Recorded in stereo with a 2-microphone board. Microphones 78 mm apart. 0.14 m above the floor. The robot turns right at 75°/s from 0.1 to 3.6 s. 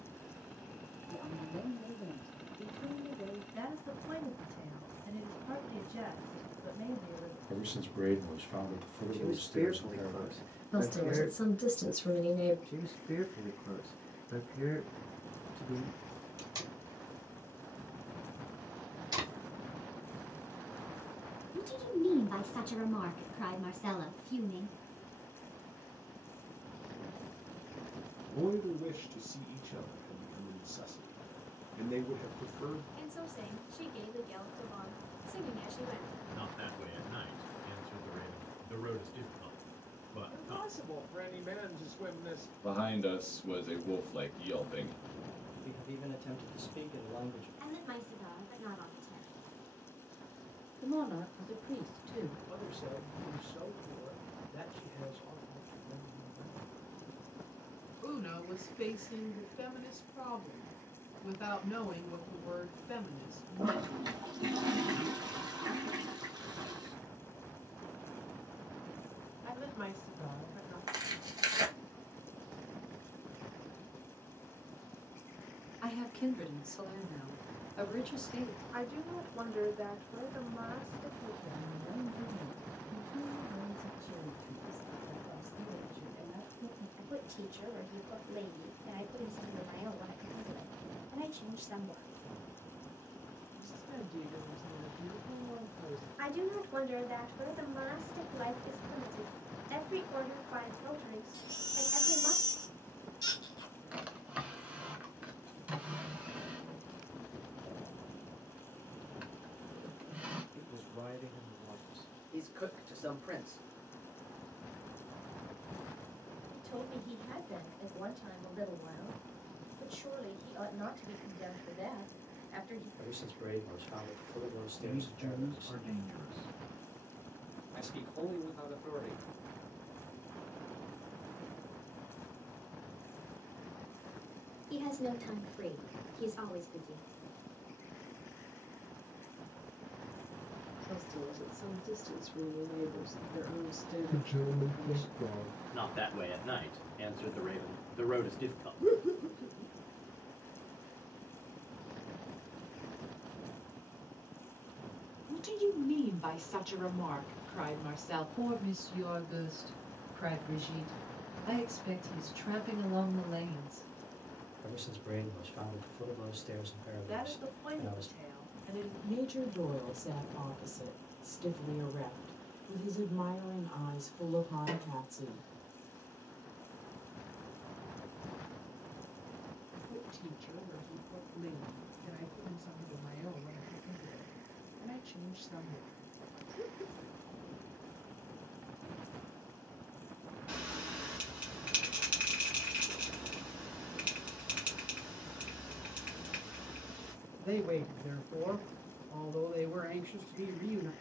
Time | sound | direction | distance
1.1 | a woman speaking | 5° left (ahead or behind) | 1.0 m
3.5 | a woman speaking | 35° right (ahead or behind) | 2 m
7.5 | a man speaking | 15° right (ahead or behind) | 1.5 m
9.1 | a man speaking | 30° right (ahead or behind) | 1.2 m
10.7 | a woman speaking | 20° left (ahead or behind) | 1.2 m
12.7 | a man speaking | 25° left (ahead or behind) | 1.4 m
16.4 | tape being pulled | 60° right (ahead or behind) | 1.4 m
21.5 | a woman speaking | 20° left (ahead or behind) | 1.5 m
28.3 | a man speaking | 40° right (ahead or behind) | 1.8 m
33.0 | a woman speaking | 10° left (ahead or behind) | 1.3 m
36.3 | a man speaking | 25° right (ahead or behind) | 2.5 m
40.3 | a woman speaking | 30° right (ahead or behind) | 2.5 m
42.6 | a man speaking | 20° left (ahead or behind) | 1.6 m
45.6 | a man speaking | 20° left (ahead or behind) | 1.0 m
47.6 | a woman speaking | 25° right (ahead or behind) | 2 m
50.8 | a woman speaking | 20° right (ahead or behind) | 2 m
52.5 | a man speaking | 15° right (ahead or behind) | 1.4 m
58.0 | a woman speaking | 20° left (ahead or behind) | 1.1 m
63.6 | a toilet flushing | 65° right (ahead or behind) | 0.6 m
69.5 | a woman speaking | 25° right (ahead or behind) | 2 m
70.9 | tearing paper | 60° right (ahead or behind) | 0.6 m
75.8 | a woman speaking | 10° left (ahead or behind) | 1.0 m
78.7 | a woman speaking | 25° right (ahead or behind) | 1.3 m
81.4 | a woman speaking | 35° right (ahead or behind) | 2 m
87.0 | a woman speaking | 35° right (ahead or behind) | 1.7 m
93.6 | a woman speaking | centre (ahead or behind) | 1.6 m
96.2 | a woman speaking | 30° right (ahead or behind) | 2 m
101.3 | a baby crying | 60° left (ahead or behind) | 0.7 m
103.9 | a drawer | 20° right (ahead or behind) | 0.7 m
110.5 | a man speaking | centre (ahead or behind) | 1.3 m
112.3 | a man speaking | 20° right (ahead or behind) | 1.6 m
116.5 | a woman speaking | 5° right (ahead or behind) | 1.5 m
123.0 | a man speaking | 45° right (ahead or behind) | 1.4 m
124.8 | a man speaking | 10° right (ahead or behind) | 1.9 m
127.7 | a man speaking | 10° left (ahead or behind) | 1.2 m
134.7 | a woman speaking | 5° right (ahead or behind) | 1.6 m
140.9 | a woman speaking | 35° right (ahead or behind) | 1.3 m
144.1 | a man speaking | 15° left (ahead or behind) | 1.6 m
145.7 | a man speaking | 25° left (ahead or behind) | 1.4 m
148.8 | laughter | 20° right (ahead or behind) | 1.4 m
155.3 | a woman speaking | 5° right (ahead or behind) | 1.3 m
158.3 | a woman speaking | 45° right (ahead or behind) | 1.6 m
164.6 | a man speaking | 10° right (ahead or behind) | 1.7 m
167.1 | a woman speaking | 5° right (ahead or behind) | 1.5 m
169.0 | a woman speaking | centre (ahead or behind) | 1.8 m
174.7 | a snare drum | 30° right (ahead or behind) | 1.7 m
179.7 | a woman speaking | centre (ahead or behind) | 1.7 m
186.5 | laughter | 20° left (ahead or behind) | 2 m
190.5 | a bell | 20° right (ahead or behind) | 1.2 m
197.4 | a man speaking | 30° right (ahead or behind) | 2.0 m